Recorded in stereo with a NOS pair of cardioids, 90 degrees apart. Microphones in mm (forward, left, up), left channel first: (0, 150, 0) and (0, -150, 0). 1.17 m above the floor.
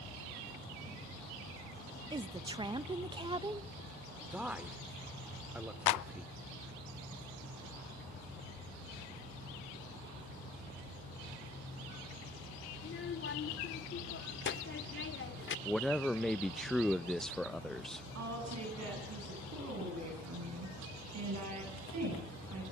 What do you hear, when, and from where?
2.1 s a woman speaking: 15° right, 1.3 m
4.3 s a man speaking: 5° right, 3 m
5.9 s a clap: 70° left, 0.6 m
12.8 s a child speaking: 40° left, 2 m
15.7 s a man speaking: straight ahead, 0.5 m
18.1 s a woman speaking: 55° right, 9 m